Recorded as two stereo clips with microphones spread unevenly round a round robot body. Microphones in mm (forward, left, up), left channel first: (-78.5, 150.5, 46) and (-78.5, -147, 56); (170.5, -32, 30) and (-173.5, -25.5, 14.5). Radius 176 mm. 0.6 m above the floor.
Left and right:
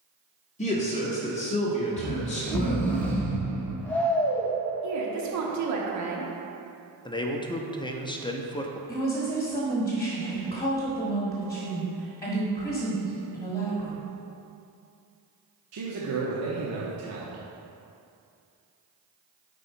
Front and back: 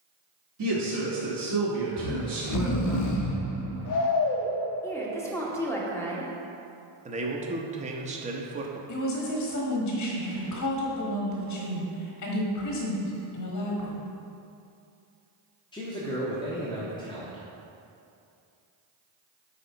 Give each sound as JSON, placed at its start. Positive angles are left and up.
{"t": 0.6, "sound": "a man speaking", "azimuth_deg": 155, "distance_m": 1.4}
{"t": 2.0, "sound": "snoring", "azimuth_deg": 10, "distance_m": 0.8}
{"t": 4.8, "sound": "a woman speaking", "azimuth_deg": -85, "distance_m": 1.2}
{"t": 7.0, "sound": "a man speaking", "azimuth_deg": 145, "distance_m": 0.7}
{"t": 8.9, "sound": "a woman speaking", "azimuth_deg": 15, "distance_m": 1.3}
{"t": 15.7, "sound": "a man speaking", "azimuth_deg": -75, "distance_m": 0.9}